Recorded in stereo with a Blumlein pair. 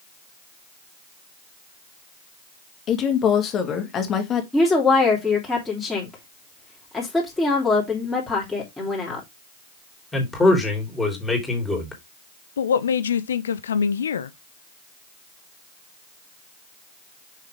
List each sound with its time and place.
2.9 s a woman speaking: 25° left, 2.5 m
4.5 s a woman speaking: 5° left, 3 m
10.1 s a man speaking: 10° left, 3.5 m
12.6 s a woman speaking: 65° left, 0.6 m